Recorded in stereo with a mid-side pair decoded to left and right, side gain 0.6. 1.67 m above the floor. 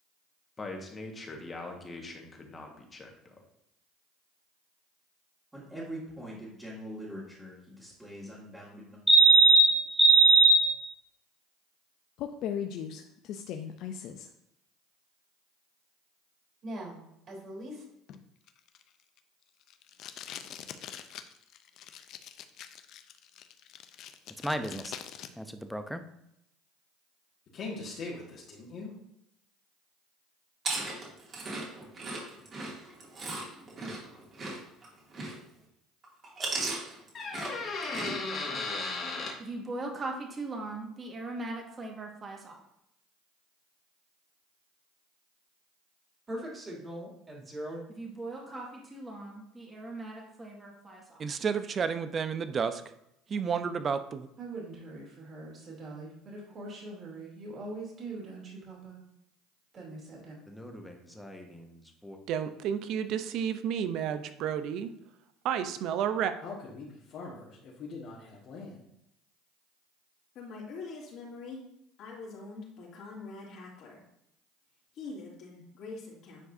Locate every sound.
0.6 s a man speaking: 25° left, 1.6 m
5.5 s a man speaking: 5° right, 2 m
9.1 s a fire alarm: 5° right, 1.3 m
12.2 s a woman speaking: 65° left, 0.5 m
16.6 s a woman speaking: 45° right, 4 m
18.1 s tape being pulled: 60° left, 0.5 m
24.3 s a man speaking: straight ahead, 0.6 m
27.5 s a man speaking: 50° left, 1.9 m
30.6 s chewing: 40° right, 2.5 m
37.1 s a squeak: 40° left, 2 m
39.4 s a woman speaking: 30° right, 1.6 m
46.3 s a woman speaking: 20° right, 3 m
47.9 s a woman speaking: 15° right, 1.8 m
51.2 s a man speaking: 35° right, 0.6 m
54.4 s a woman speaking: 40° right, 3 m
60.5 s a man speaking: 5° left, 1.4 m
62.3 s a woman speaking: 65° right, 0.7 m
66.4 s a man speaking: 55° left, 1.9 m
70.3 s a woman speaking: 60° left, 2.5 m